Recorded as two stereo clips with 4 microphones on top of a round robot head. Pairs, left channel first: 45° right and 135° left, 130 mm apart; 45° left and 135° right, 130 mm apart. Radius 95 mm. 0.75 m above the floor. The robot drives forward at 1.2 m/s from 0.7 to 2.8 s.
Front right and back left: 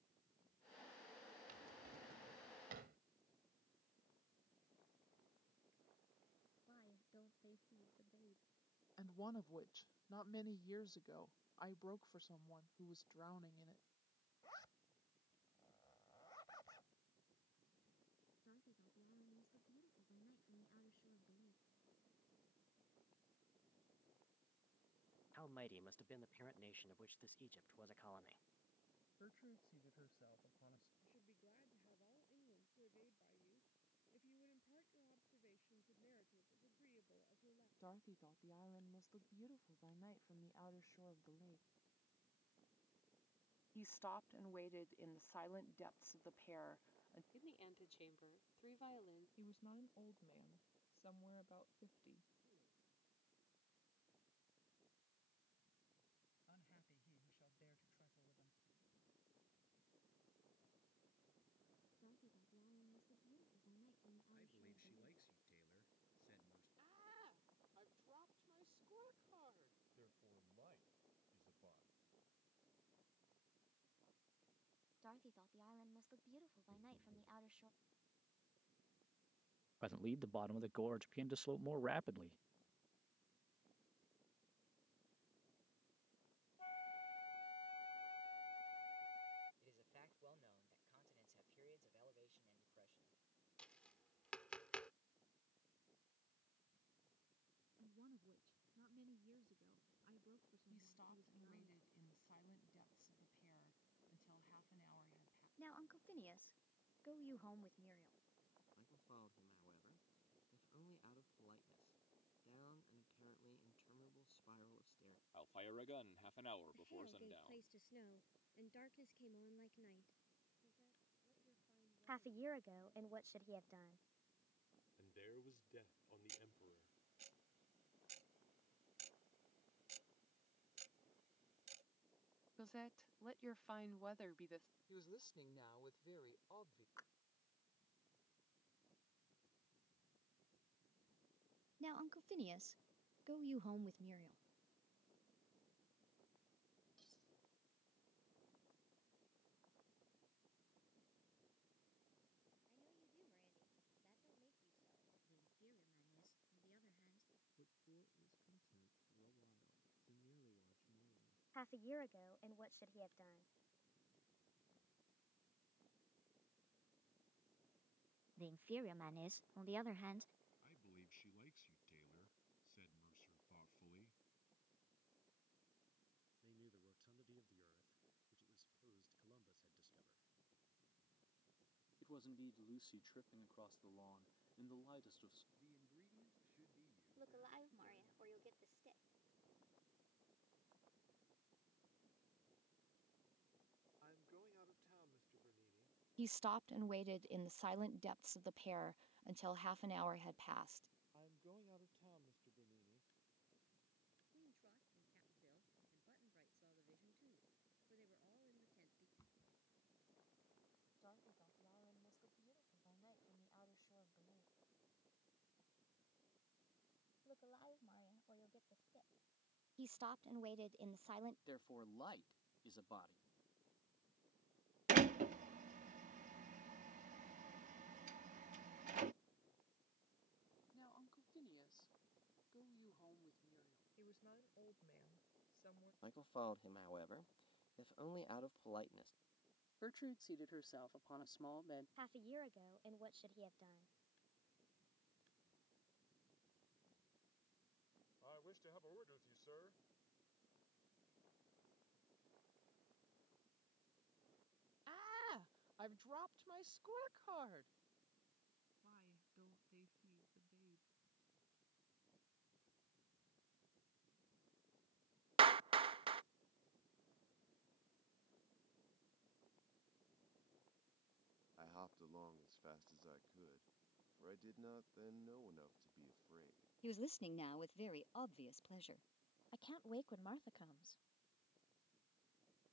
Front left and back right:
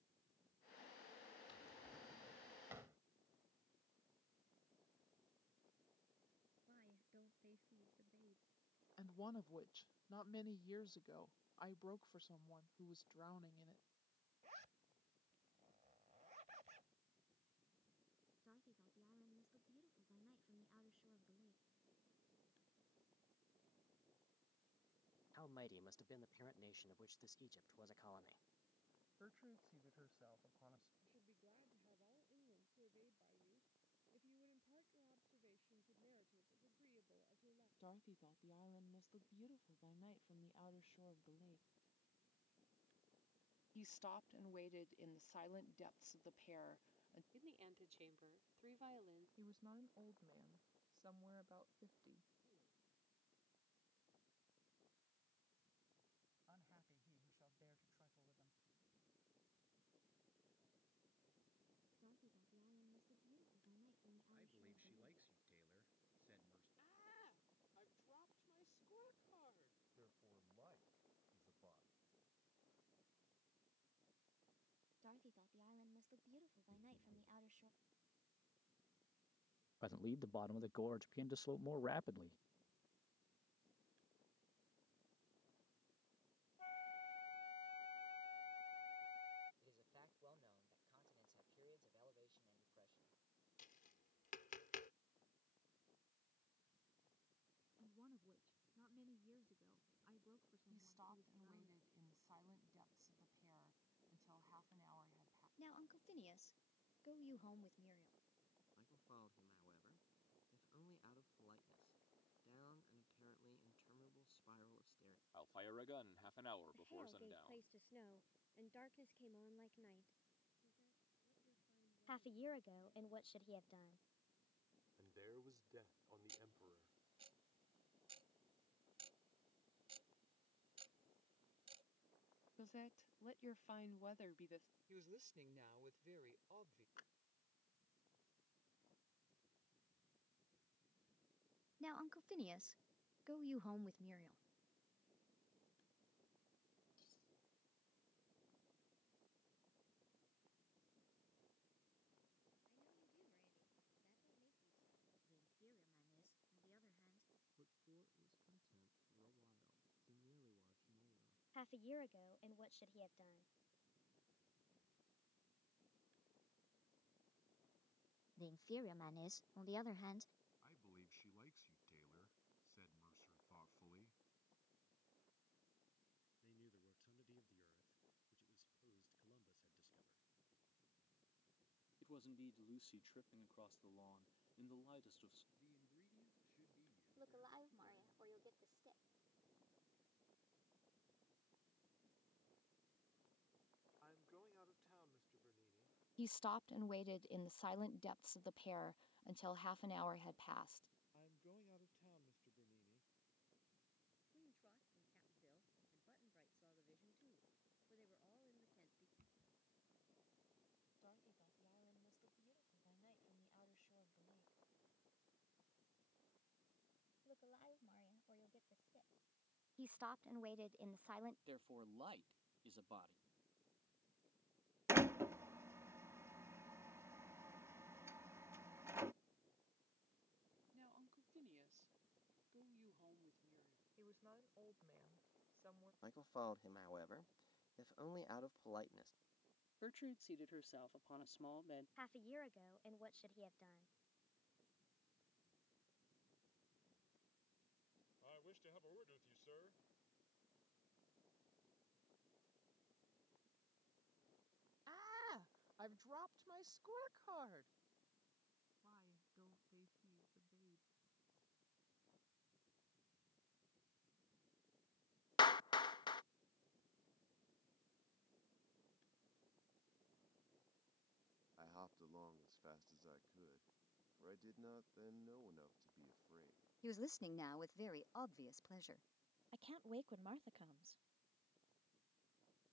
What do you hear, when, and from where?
1.5 s a drawer: 105° left; by 3.0 s 155° left
6.7 s a woman speaking: 110° right
9.0 s a woman speaking: straight ahead
14.4 s a zipper: 105° right
18.4 s a woman speaking: 45° right
25.3 s a man speaking: 20° left
29.2 s a woman speaking: 50° right
31.0 s a woman speaking: 85° right
37.8 s a woman speaking: 15° left
43.8 s a woman speaking: 25° left
47.3 s a woman speaking: 95° right
49.4 s a woman speaking: 80° right
52.4 s a man speaking: 165° left
56.5 s a man speaking: 65° right
62.0 s a woman speaking: 90° right
64.3 s a man speaking: 55° right
66.8 s a woman speaking: 85° left
70.0 s a man speaking: 155° left
75.0 s a woman speaking: 145° right
76.7 s knocking: 55° left
79.8 s a man speaking: 50° left
86.6 s a flute: straight ahead
89.6 s a man speaking: 170° left
93.6 s tapping: 35° left
97.8 s a woman speaking: 150° left
100.7 s a woman speaking: 65° right
105.6 s a woman speaking: 25° left
108.8 s a man speaking: straight ahead
115.3 s a man speaking: 10° right
116.7 s a woman speaking: 30° right
120.6 s a woman speaking: 40° left
122.1 s a woman speaking: 70° left
125.0 s a man speaking: 70° right
126.3 s ticking: 175° left
132.6 s a woman speaking: 40° left
134.9 s a woman speaking: 105° right
137.0 s a clap: 20° left
141.8 s a woman speaking: 145° left
147.0 s cutlery clinking: 40° left
152.7 s a woman speaking: 35° left
155.3 s a woman speaking: 25° right
157.6 s a man speaking: 75° right
161.5 s a woman speaking: 20° left
168.4 s a woman speaking: 70° left
170.6 s a man speaking: 25° right
176.4 s a man speaking: 75° left
182.0 s a man speaking: 5° left
185.5 s a man speaking: 55° left
187.2 s a woman speaking: 165° left
194.0 s a man speaking: 140° left
196.2 s a woman speaking: 95° left
201.1 s a man speaking: 75° left
204.3 s a woman speaking: 130° left
209.2 s a cupboard door: 115° right
211.0 s a woman speaking: 15° left
217.2 s a woman speaking: 10° left
219.8 s a woman speaking: 150° left
221.5 s a man speaking: 95° right
224.9 s a door slam: 155° left
230.7 s a woman speaking: 105° right
234.0 s a woman speaking: 60° right
236.0 s a man speaking: 5° right
239.8 s a woman speaking: 10° left
242.0 s a woman speaking: 125° left
248.2 s a man speaking: 15° left
254.9 s a woman speaking: 175° left
258.8 s a woman speaking: 160° left
265.4 s a clap: 95° left
271.6 s a man speaking: 175° left
276.8 s a woman speaking: 15° right
279.5 s a woman speaking: 95° right